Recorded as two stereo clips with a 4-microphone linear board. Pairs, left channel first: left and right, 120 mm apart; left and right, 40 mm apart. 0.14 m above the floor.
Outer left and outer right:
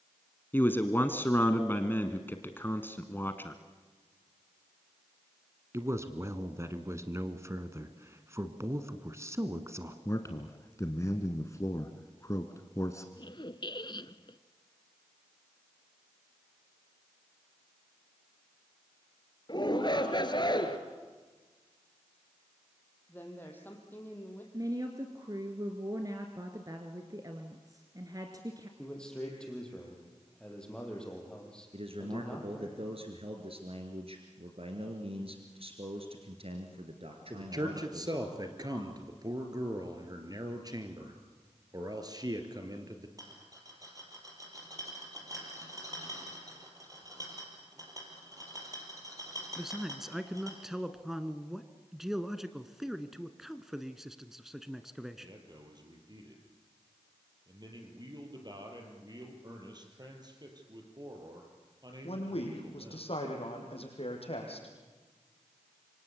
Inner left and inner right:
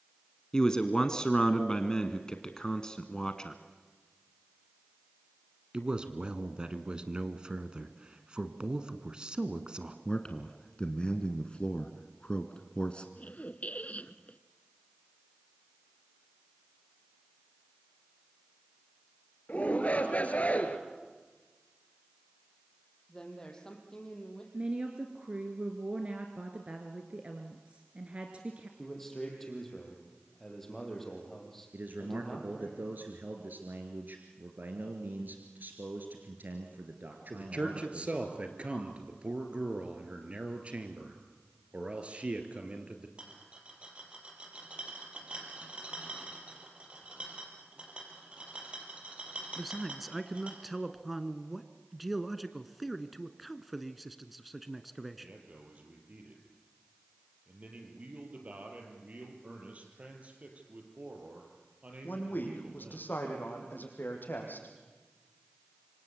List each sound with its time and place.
0.5 s a man speaking: 20° left (ahead or behind), 1.1 m
5.7 s a man speaking: 25° right (ahead or behind), 1.5 m
10.1 s a man speaking: 30° left (ahead or behind), 1.2 m
13.2 s a squeak: 45° left (ahead or behind), 0.7 m
19.5 s a shout: 40° left (ahead or behind), 2.5 m
23.1 s a woman speaking: 15° left (ahead or behind), 4 m
24.5 s a woman speaking: 30° right (ahead or behind), 1.6 m
28.8 s a man speaking: 5° left (ahead or behind), 6 m
31.7 s a man speaking: 55° right (ahead or behind), 2.5 m
37.3 s a man speaking: 35° right (ahead or behind), 3 m
43.2 s a rattle: 30° right (ahead or behind), 4.5 m
49.6 s a man speaking: 5° right (ahead or behind), 1.3 m
55.2 s a man speaking: 35° right (ahead or behind), 4.5 m
62.0 s a man speaking: 60° left (ahead or behind), 4.5 m